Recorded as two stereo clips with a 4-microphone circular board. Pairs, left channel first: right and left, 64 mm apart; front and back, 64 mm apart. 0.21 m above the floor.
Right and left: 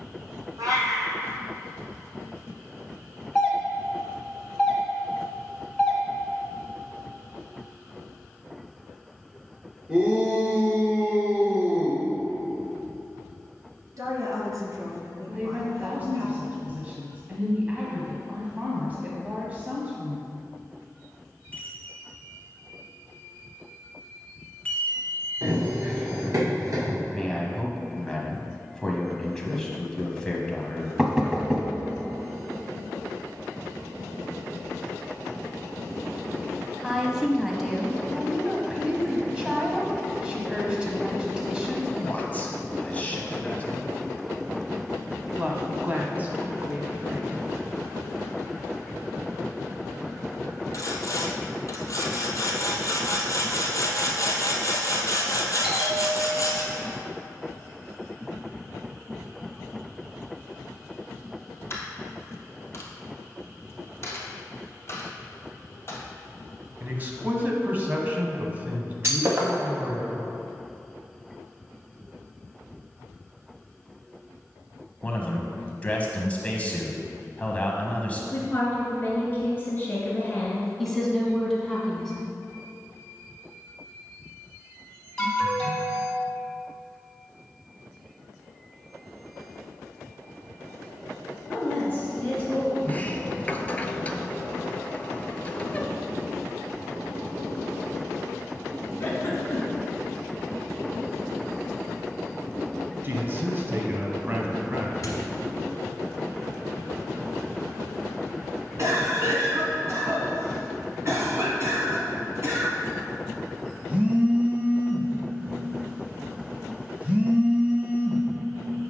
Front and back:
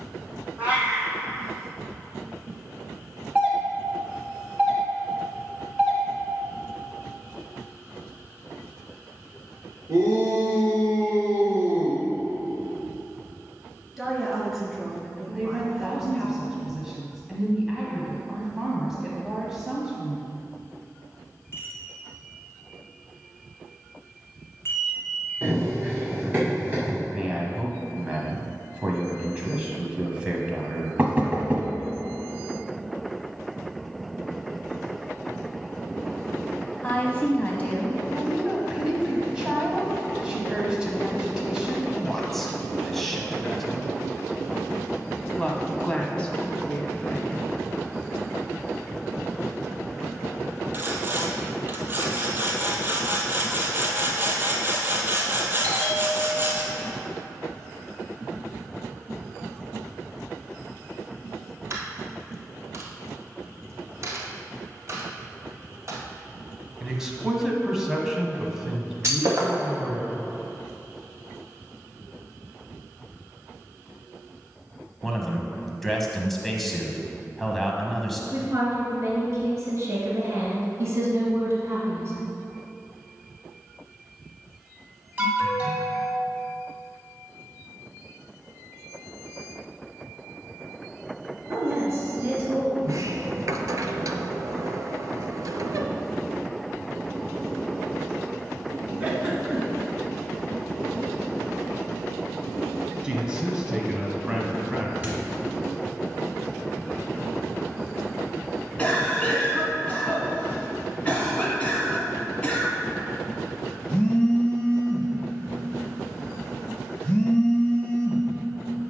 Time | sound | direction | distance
0.6 | a cat meowing | 115° left | 2.5 m
3.4 | a doorbell | 145° right | 1.4 m
9.9 | a shout | 160° left | 2.5 m
14.0 | a woman speaking | 95° left | 2 m
15.3 | a woman speaking | 110° left | 1.2 m
21.5 | a chime | 30° right | 1.3 m
25.4 | running footsteps | 130° left | 2.5 m
27.1 | a man speaking | 145° right | 1.2 m
31.0 | knocking | 155° left | 1.1 m
36.8 | a woman speaking | 10° left | 1.0 m
38.1 | a woman speaking | 130° left | 1.2 m
42.0 | a man speaking | 80° right | 1.0 m
45.4 | a woman speaking | 60° left | 1.1 m
50.7 | sawing | 125° right | 1.0 m
55.6 | a bell | 160° left | 2.5 m
61.7 | a dropped coin | 135° right | 1.6 m
66.8 | a man speaking | 105° left | 1.1 m
69.0 | breaking glass | 135° left | 2.5 m
75.0 | a man speaking | 80° right | 1.0 m
78.3 | a woman speaking | 145° right | 2 m
80.8 | a woman speaking | 175° right | 1.5 m
85.2 | an alarm | 155° right | 2.5 m
91.5 | a woman speaking | 145° right | 2 m
92.8 | a sliding door | 155° right | 0.6 m
99.0 | a giggle | 125° right | 1.5 m
103.0 | a man speaking | 110° left | 1.1 m
105.0 | a squeak | 120° right | 1.9 m
108.8 | a cough | 65° left | 2 m
113.9 | a phone buzzing | 55° left | 1.3 m